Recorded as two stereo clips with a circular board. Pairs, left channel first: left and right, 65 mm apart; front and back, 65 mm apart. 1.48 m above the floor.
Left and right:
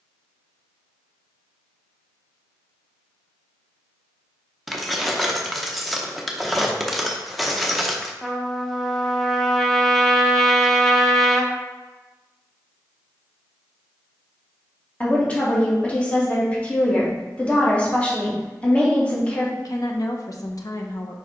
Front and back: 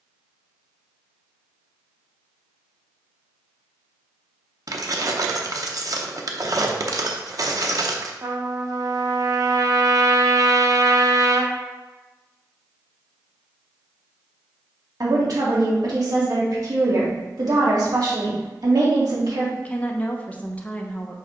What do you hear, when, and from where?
4.7 s keys jangling: straight behind, 0.8 m
8.2 s a trumpet: 175° left, 0.8 m
15.0 s a woman speaking: 160° left, 1.9 m
19.6 s a woman speaking: 65° left, 1.0 m